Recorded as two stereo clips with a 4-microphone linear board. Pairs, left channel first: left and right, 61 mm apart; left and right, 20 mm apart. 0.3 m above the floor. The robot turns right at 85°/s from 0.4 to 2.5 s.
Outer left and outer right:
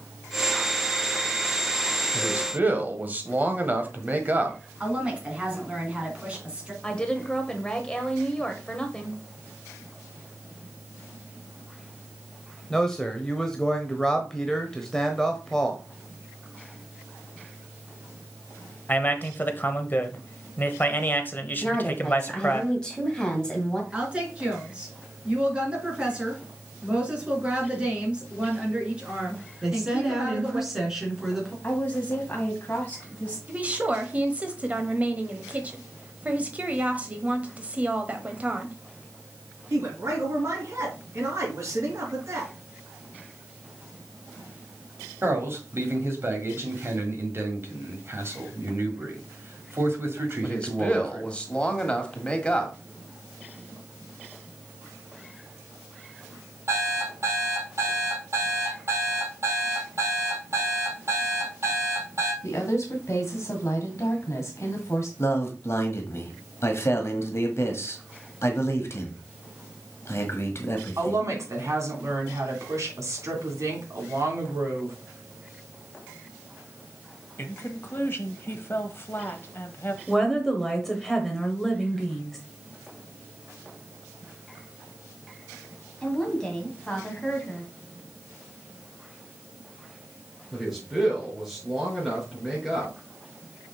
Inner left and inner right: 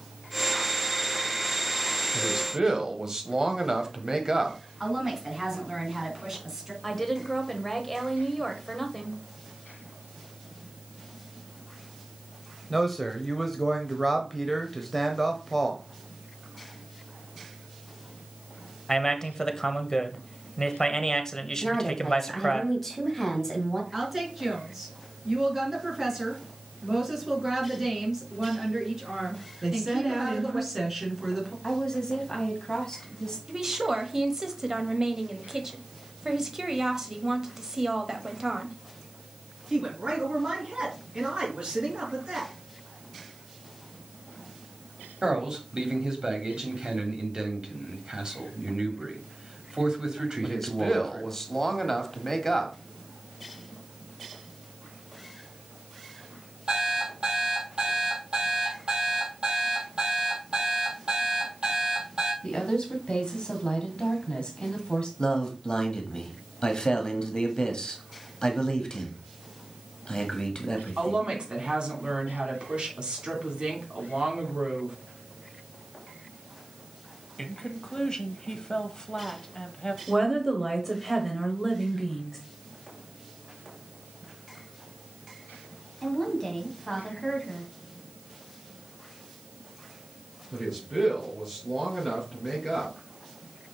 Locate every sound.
2.1 s a man speaking: 80° right, 1.4 m; by 4.6 s 50° right, 1.4 m
4.8 s a woman speaking: 20° right (ahead or behind), 3 m
6.8 s a woman speaking: 15° left (ahead or behind), 1.2 m
12.7 s a man speaking: 10° left (ahead or behind), 1.0 m
18.9 s a man speaking: 35° left (ahead or behind), 1.0 m
21.6 s a woman speaking: 15° left (ahead or behind), 2 m
23.9 s a woman speaking: 15° right (ahead or behind), 3 m
29.6 s a woman speaking: 5° right (ahead or behind), 3 m
31.6 s a woman speaking: 30° left (ahead or behind), 1.5 m
33.5 s a woman speaking: 25° right (ahead or behind), 1.1 m
39.7 s a man speaking: 50° right (ahead or behind), 4 m
45.2 s a man speaking: 45° right (ahead or behind), 2.0 m
50.4 s a man speaking: 20° left (ahead or behind), 1.5 m
56.7 s an alarm clock: 45° right (ahead or behind), 3.5 m
62.4 s a woman speaking: 55° left (ahead or behind), 1.9 m
65.2 s a man speaking: 45° left (ahead or behind), 1.5 m
71.0 s a woman speaking: 55° right (ahead or behind), 3 m
77.4 s a woman speaking: 40° left (ahead or behind), 1.3 m
80.1 s a woman speaking: 5° left (ahead or behind), 1.3 m
86.0 s a woman speaking: 15° left (ahead or behind), 1.6 m
90.5 s a man speaking: 5° right (ahead or behind), 4 m